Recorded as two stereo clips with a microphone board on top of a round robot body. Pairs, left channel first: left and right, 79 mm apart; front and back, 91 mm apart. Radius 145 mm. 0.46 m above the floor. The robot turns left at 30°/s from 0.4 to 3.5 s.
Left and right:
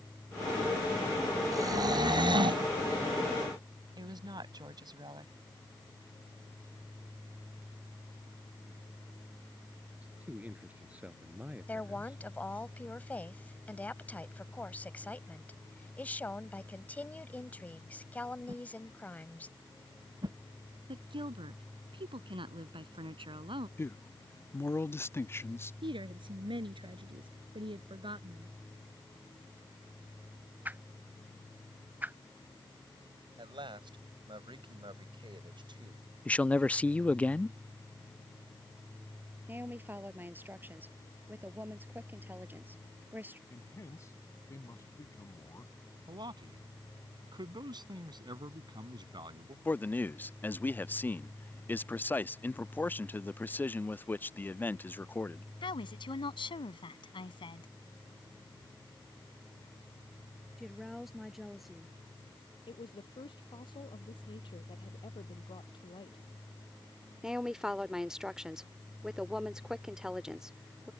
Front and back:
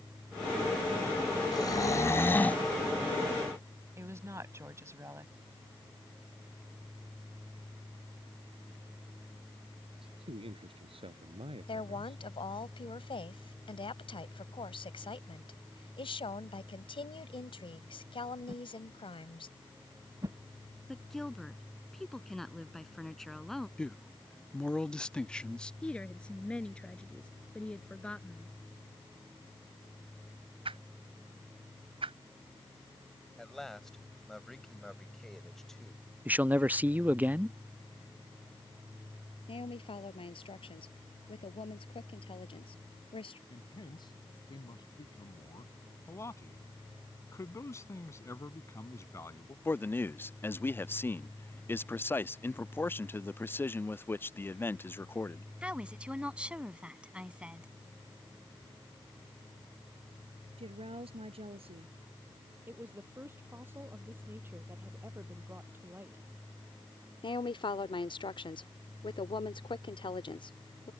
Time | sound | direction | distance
1.5 | snoring | 45° right | ?
4.0 | a woman speaking | 120° right | ?
10.0 | a man speaking | 165° right | ?
11.7 | a woman speaking | 20° left | ?
18.5 | a whoosh | 125° right | ?
20.9 | a woman speaking | 85° right | ?
23.8 | a man speaking | 70° left | ?
25.8 | a woman speaking | 80° right | ?
30.6 | a whoosh | 160° right | ?
33.4 | a man speaking | 85° right | ?
36.2 | a man speaking | 140° left | ?
39.5 | a woman speaking | 25° right | ?
43.5 | a man speaking | 40° left | ?
46.1 | a man speaking | 60° right | ?
49.6 | a man speaking | 45° left | ?
55.6 | a woman speaking | 100° left | ?
60.6 | a woman speaking | 175° right | ?
62.7 | a woman speaking | 110° left | ?
67.2 | a woman speaking | 5° right | ?